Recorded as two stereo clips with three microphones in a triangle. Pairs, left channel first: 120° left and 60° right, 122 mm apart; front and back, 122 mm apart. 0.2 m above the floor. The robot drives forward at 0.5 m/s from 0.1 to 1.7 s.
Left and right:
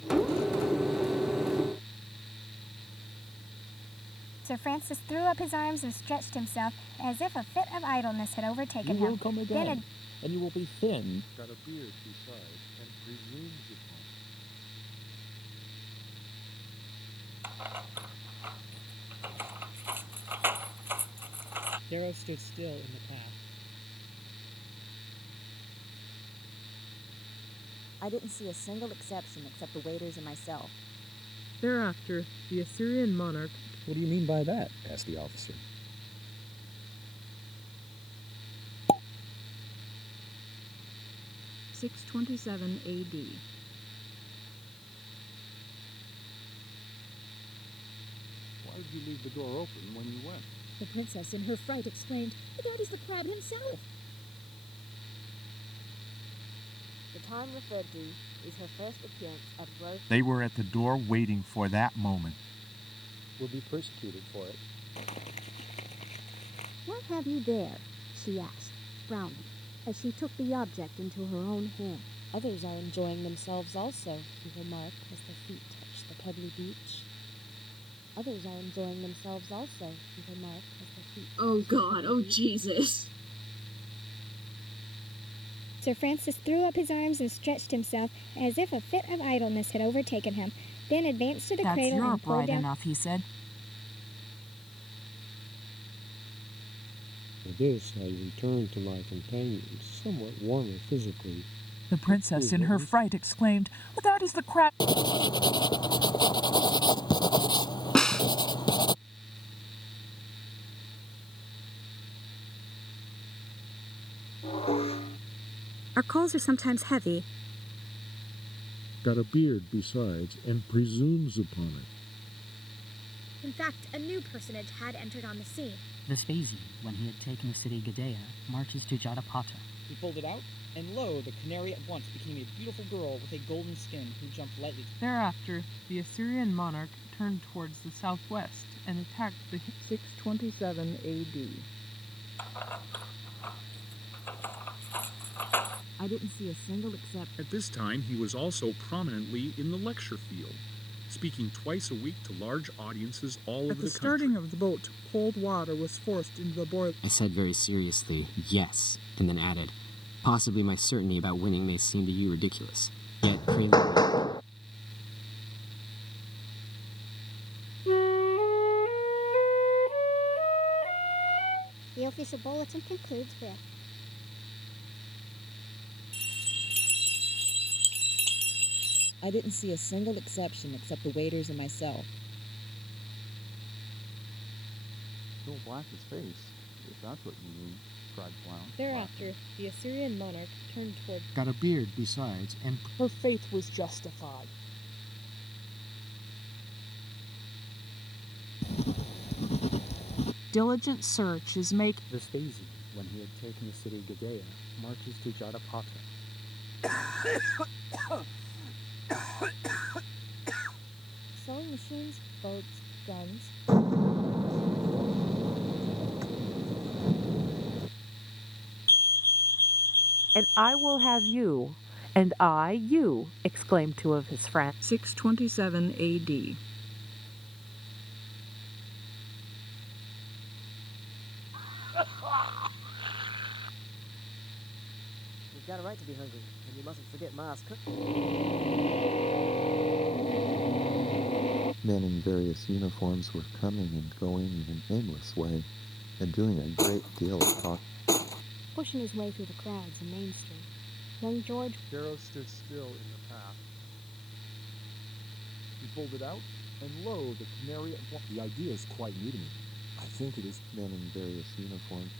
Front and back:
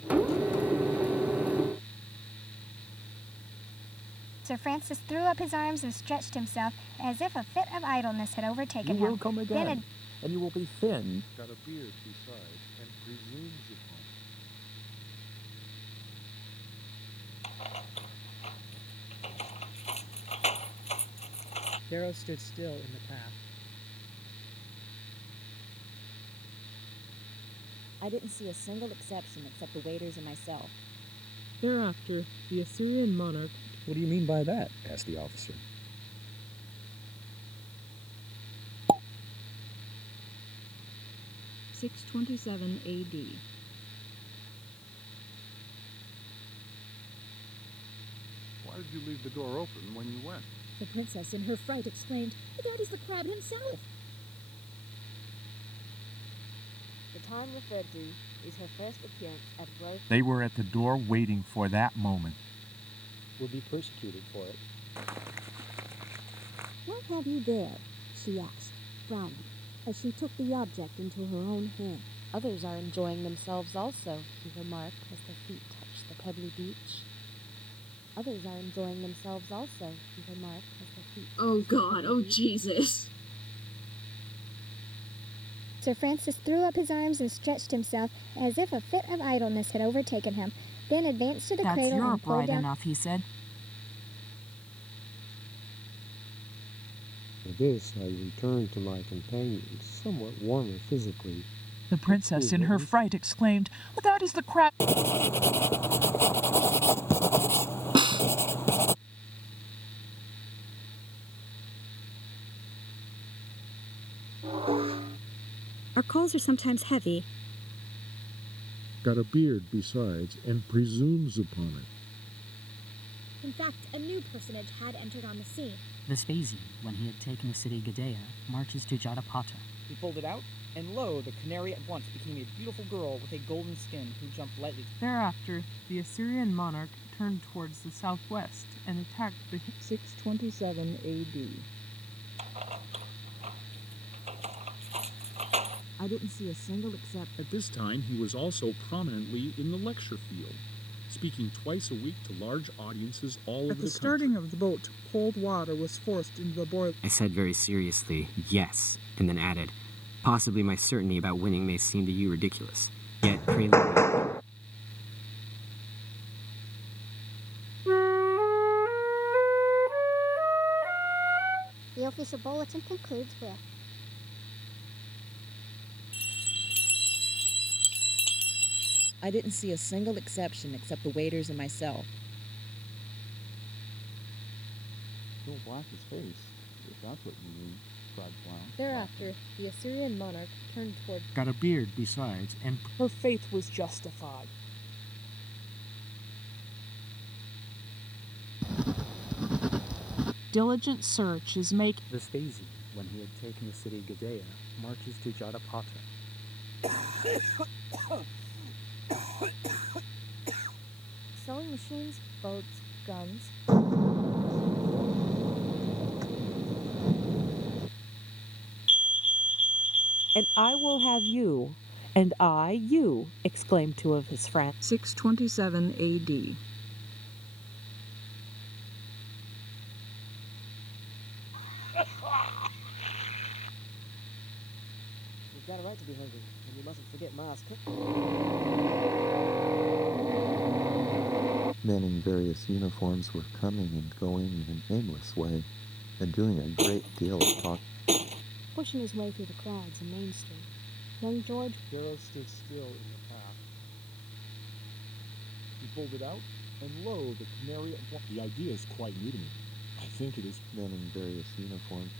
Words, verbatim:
Sir Francis threw up his arms and stretched himself as if a fit of idleness had overtaken him. You will come again, then and you will be thin. That appears beside and presumes upon. Darrow stood still in the path. I didn't see a single exception except the waiters and myself. Thereafter, the Assyrian monarch... What do you mean by that? Asked the officer. six twenty-seven A D Why did you leave the door open when you went? The princess, in her fright, exclaimed, "The guard is the crab himself!" The time referred to is her first appearance at Grove. They were at the door waiting for that moment. Will be persecuted for it. What have you there? She asked, frowning, as she took the object into her own hand. Others are enjoying themselves also, he remarked as their feet touched the pebbly beach. Others are enjoying themselves also, he remarked as their feet... Oh God, oh Jesus! Sir Francis threw up his arms and stretched himself as if a fit of idleness had overtaken him, then advanced to the That's cradle and pulled down... That's your bride enough, he said. For this, I returned to my companions, somewhat warmer physically. The princess, in her fright, exclaimed, "Well, that is the crab..." Our calls are sometimes heavy. Got a beard besides, and presumes upon it. In fact, a new personage had entered on the scene. Vespasian, when he had taken the city Gadea, marches to Jotapata. He pulled it out, and lo, the canary at once became a beautiful girl with a golden skin who jumped lightly. Thereafter, the Assyrian monarch turned towards the southwest and attacked the six twenty-seven A D I didn't see a single except... At this time, he was also prominently in the lecture field, speaking twice a week to large audiences all over the country. At the starting of the boat, cold water was forced into the boiler. I said very seriously, yes, and then added, possibly my certainty about winning may seem to you ridiculous, yet prelude... The official bulletin concludes with... I didn't see a single exception except the waiters and myself. Don't black his face, if that's what you mean, cried Clown. Thereafter, the Assyrian monarch turned toward... Got a beard besides, and... Her faith was justified. Diligent search is make... Vespasian, when he had taken the city Gadea, marches to Jotapata. Sewing machines, boats, guns. And I will have you, and I you, exclaimed two of his friends. six twenty-seven A D You've got a right to be hungry, and you mustn't forget Ma's cooking. Men in various uniforms were coming and going in an aimless way, and doing a great deal of talking. Pushing his way through the crowds in Main Street, young George... Darrow stood still in the path. He pulled it out, and lo, the canary... The idea is quite new to me. I think it is men in various uniforms.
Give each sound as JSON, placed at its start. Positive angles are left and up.
{"t": 4.5, "sound": "a woman speaking", "azimuth_deg": 110}
{"t": 8.8, "sound": "a man speaking", "azimuth_deg": 110}
{"t": 11.4, "sound": "a man speaking", "azimuth_deg": 60}
{"t": 17.4, "sound": "keys jangling", "azimuth_deg": 10}
{"t": 21.9, "sound": "a man speaking", "azimuth_deg": -55}
{"t": 28.0, "sound": "a woman speaking", "azimuth_deg": -175}
{"t": 31.6, "sound": "a woman speaking", "azimuth_deg": -170}
{"t": 33.9, "sound": "a man speaking", "azimuth_deg": -120}
{"t": 38.9, "sound": "a pop", "azimuth_deg": 140}
{"t": 41.7, "sound": "a woman speaking", "azimuth_deg": 0}
{"t": 48.6, "sound": "a man speaking", "azimuth_deg": 95}
{"t": 50.8, "sound": "a woman speaking", "azimuth_deg": 150}
{"t": 57.1, "sound": "a woman speaking", "azimuth_deg": -20}
{"t": 60.1, "sound": "a man speaking", "azimuth_deg": -145}
{"t": 63.4, "sound": "a man speaking", "azimuth_deg": -15}
{"t": 65.0, "sound": "crumpling", "azimuth_deg": 110}
{"t": 66.9, "sound": "a woman speaking", "azimuth_deg": -140}
{"t": 72.3, "sound": "a woman speaking", "azimuth_deg": 100}
{"t": 78.2, "sound": "a woman speaking", "azimuth_deg": -110}
{"t": 81.4, "sound": "a woman speaking", "azimuth_deg": -30}
{"t": 85.8, "sound": "a woman speaking", "azimuth_deg": 130}
{"t": 91.6, "sound": "a woman speaking", "azimuth_deg": 60}
{"t": 97.5, "sound": "a man speaking", "azimuth_deg": -60}
{"t": 101.9, "sound": "a woman speaking", "azimuth_deg": 120}
{"t": 104.8, "sound": "writing", "azimuth_deg": 70}
{"t": 108.0, "sound": "a snare drum", "azimuth_deg": -155}
{"t": 114.4, "sound": "dishes clattering", "azimuth_deg": 145}
{"t": 116.0, "sound": "a woman speaking", "azimuth_deg": 0}
{"t": 119.0, "sound": "a man speaking", "azimuth_deg": 145}
{"t": 123.4, "sound": "a woman speaking", "azimuth_deg": -150}
{"t": 126.1, "sound": "a man speaking", "azimuth_deg": 55}
{"t": 129.9, "sound": "a man speaking", "azimuth_deg": 110}
{"t": 135.0, "sound": "a woman speaking", "azimuth_deg": 50}
{"t": 139.8, "sound": "a woman speaking", "azimuth_deg": -165}
{"t": 142.4, "sound": "keys jangling", "azimuth_deg": -170}
{"t": 146.0, "sound": "a woman speaking", "azimuth_deg": 50}
{"t": 147.4, "sound": "a man speaking", "azimuth_deg": 30}
{"t": 153.7, "sound": "a woman speaking", "azimuth_deg": 55}
{"t": 157.0, "sound": "a man speaking", "azimuth_deg": 115}
{"t": 163.2, "sound": "hammering", "azimuth_deg": 65}
{"t": 167.9, "sound": "a flute", "azimuth_deg": 110}
{"t": 172.0, "sound": "a woman speaking", "azimuth_deg": 125}
{"t": 176.1, "sound": "a bell", "azimuth_deg": -35}
{"t": 179.2, "sound": "a woman speaking", "azimuth_deg": 90}
{"t": 185.5, "sound": "a man speaking", "azimuth_deg": 0}
{"t": 188.8, "sound": "a woman speaking", "azimuth_deg": -50}
{"t": 191.3, "sound": "a man speaking", "azimuth_deg": -60}
{"t": 193.0, "sound": "a woman speaking", "azimuth_deg": 65}
{"t": 198.6, "sound": "writing", "azimuth_deg": 100}
{"t": 200.5, "sound": "a woman speaking", "azimuth_deg": 160}
{"t": 202.1, "sound": "a man speaking", "azimuth_deg": 65}
{"t": 206.8, "sound": "a cough", "azimuth_deg": -155}
{"t": 211.4, "sound": "a woman speaking", "azimuth_deg": 90}
{"t": 213.7, "sound": "a door slam", "azimuth_deg": -120}
{"t": 218.9, "sound": "a fire alarm", "azimuth_deg": 115}
{"t": 220.3, "sound": "a woman speaking", "azimuth_deg": 20}
{"t": 224.8, "sound": "a woman speaking", "azimuth_deg": -125}
{"t": 231.5, "sound": "a cough", "azimuth_deg": -20}
{"t": 235.5, "sound": "a man speaking", "azimuth_deg": 5}
{"t": 237.9, "sound": "a squeak", "azimuth_deg": 120}
{"t": 241.8, "sound": "a man speaking", "azimuth_deg": 65}
{"t": 246.8, "sound": "a rattle", "azimuth_deg": 180}
{"t": 248.8, "sound": "a woman speaking", "azimuth_deg": -135}
{"t": 251.9, "sound": "a man speaking", "azimuth_deg": 0}
{"t": 255.8, "sound": "a man speaking", "azimuth_deg": 170}
{"t": 258.3, "sound": "a man speaking", "azimuth_deg": 0}
{"t": 260.7, "sound": "a man speaking", "azimuth_deg": -115}